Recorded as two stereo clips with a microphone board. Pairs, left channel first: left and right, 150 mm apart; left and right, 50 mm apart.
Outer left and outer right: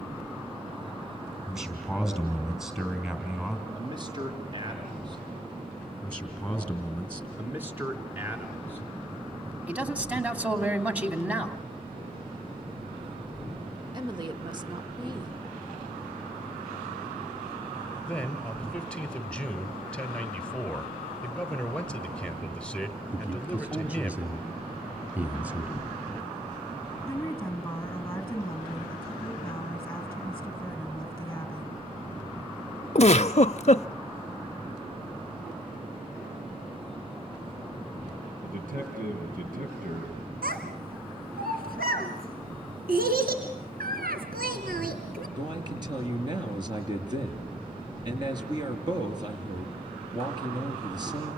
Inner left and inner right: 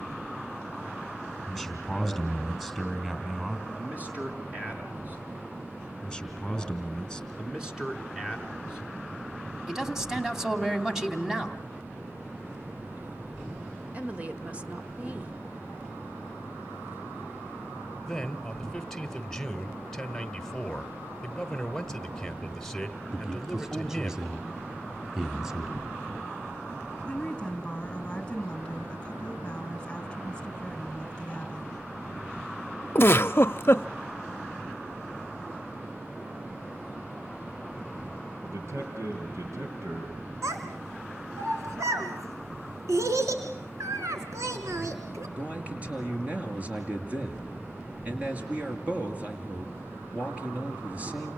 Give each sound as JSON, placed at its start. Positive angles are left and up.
{"t": 1.5, "sound": "a man speaking", "side_deg": -5, "distance_m": 4.0}
{"t": 3.7, "sound": "a man speaking", "side_deg": -30, "distance_m": 6.0}
{"t": 6.0, "sound": "a man speaking", "side_deg": 10, "distance_m": 3.5}
{"t": 7.4, "sound": "a man speaking", "side_deg": -15, "distance_m": 4.0}
{"t": 9.7, "sound": "a man speaking", "side_deg": -10, "distance_m": 2.5}
{"t": 13.9, "sound": "a woman speaking", "side_deg": -30, "distance_m": 1.5}
{"t": 18.1, "sound": "a man speaking", "side_deg": 5, "distance_m": 1.6}
{"t": 23.1, "sound": "a man speaking", "side_deg": -10, "distance_m": 2.5}
{"t": 27.1, "sound": "a woman speaking", "side_deg": 15, "distance_m": 3.0}
{"t": 33.0, "sound": "a giggle", "side_deg": 45, "distance_m": 0.6}
{"t": 38.4, "sound": "a man speaking", "side_deg": -70, "distance_m": 4.0}
{"t": 40.4, "sound": "a child speaking", "side_deg": -80, "distance_m": 2.5}
{"t": 45.4, "sound": "a man speaking", "side_deg": -30, "distance_m": 5.0}